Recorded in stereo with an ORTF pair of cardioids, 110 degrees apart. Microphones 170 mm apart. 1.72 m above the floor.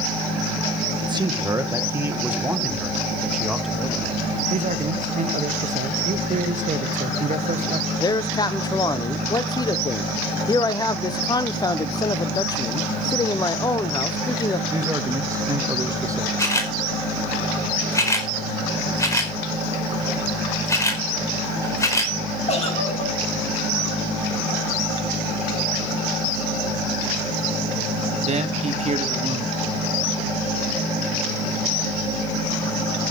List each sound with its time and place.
1.0 s a man speaking: 25° right, 1.9 m; by 4.3 s 5° left, 3.5 m
4.5 s a man speaking: 45° right, 1.5 m
8.0 s a man speaking: 25° left, 1.3 m
14.7 s a man speaking: 20° right, 2.5 m
16.4 s a camera shutter: 20° left, 4.5 m
22.5 s a giggle: 40° left, 8 m
28.2 s a man speaking: 40° right, 3 m